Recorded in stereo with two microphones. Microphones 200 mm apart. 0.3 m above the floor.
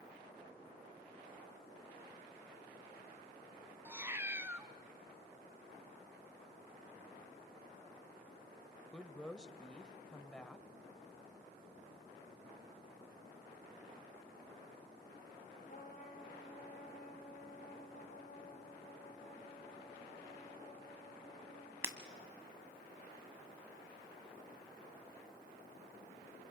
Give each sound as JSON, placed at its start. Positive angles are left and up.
{"t": 3.9, "sound": "a cat meowing", "side_deg": -15, "distance_m": 0.9}
{"t": 8.9, "sound": "a woman speaking", "side_deg": 5, "distance_m": 1.1}
{"t": 15.7, "sound": "a trumpet", "side_deg": 45, "distance_m": 2.0}
{"t": 21.8, "sound": "breaking glass", "side_deg": -10, "distance_m": 1.3}